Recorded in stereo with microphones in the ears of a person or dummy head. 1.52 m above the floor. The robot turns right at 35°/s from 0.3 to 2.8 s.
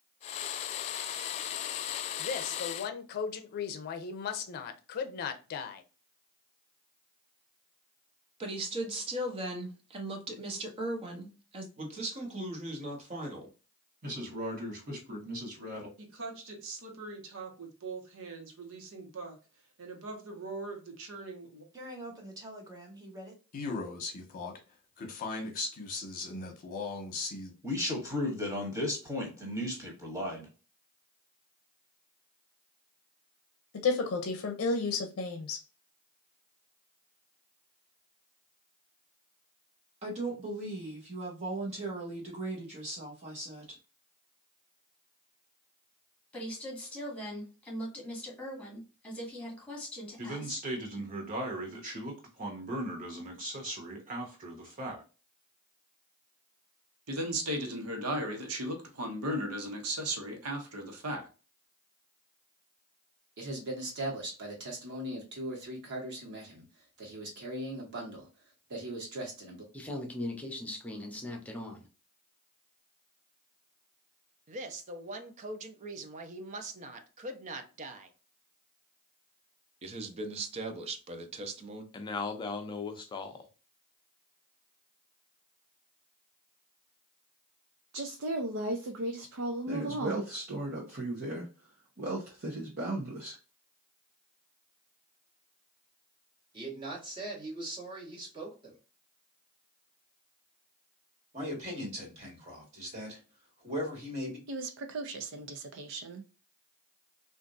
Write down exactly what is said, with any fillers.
This the one cogent reason why he must not, could not die. But he stood still then and looked at Mister Irwin as... But this conclusion is not final. Missus Rogers whispered Missus Rattle. He clutched its slippery top with both hands, releasing Buck, and above the roar of the churning... Tearing open the telegram, he read it. Heroes, he thought, could find excuses in that long sea... We shall prove that on this point the newspaper lied. The difficulty from ill use of names. I don't believe you have voluntarily degraded yourself, I said. But he stood still then and looked at Mister Irwin as if he had a question to ask. He then stated in her diary that she looked upon Bernard as an accessory after the fact. She then stated in her diary that she looked upon Bernard as an accessory after the fact. It has been established by the testimony of two or three carters who met him that he was carrying a bundle, that he was dressed in a... He found the communication screen and snapped it on. This the one cogent reason why he must not, could not die. It has been established by the testimony... And now thou knowest all. Just there lies the greatest problem of all. There is wealth stored up for you there, wealth that is boundless. He had not said he was sorry he spoke them. My opinion, said Pencroft, is that whoever he may be... He was precocious in dissipation.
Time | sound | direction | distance
2.2 | a woman speaking | 40° left (ahead or behind) | 0.6 m
8.4 | a woman speaking | 30° right (ahead or behind) | 1.0 m
11.8 | a man speaking | 40° right (ahead or behind) | 1.4 m
14.0 | a man speaking | 50° right (ahead or behind) | 2 m
16.0 | a woman speaking | 75° right (ahead or behind) | 1.1 m
21.7 | a woman speaking | 20° right (ahead or behind) | 1.1 m
23.5 | a man speaking | 45° left (ahead or behind) | 0.9 m
27.6 | a man speaking | 15° right (ahead or behind) | 1.0 m
33.7 | a woman speaking | 65° left (ahead or behind) | 0.6 m
40.0 | a woman speaking | 35° right (ahead or behind) | 1.3 m
46.3 | a woman speaking | 10° left (ahead or behind) | 1.8 m
50.2 | a man speaking | 40° right (ahead or behind) | 1.1 m
57.1 | a man speaking | 85° right | 1.1 m
63.4 | a man speaking | 60° right (ahead or behind) | 1.2 m
69.7 | a man speaking | 10° left (ahead or behind) | 0.9 m
74.5 | a woman speaking | 40° right (ahead or behind) | 0.7 m
79.8 | a man speaking | 35° right (ahead or behind) | 0.8 m
81.9 | a man speaking | 25° left (ahead or behind) | 0.6 m
87.9 | a woman speaking | 65° right (ahead or behind) | 0.5 m
89.7 | a man speaking | 45° right (ahead or behind) | 0.7 m
96.5 | a man speaking | 25° right (ahead or behind) | 2.0 m
101.3 | a man speaking | 40° right (ahead or behind) | 2 m
104.5 | a woman speaking | 65° right (ahead or behind) | 0.6 m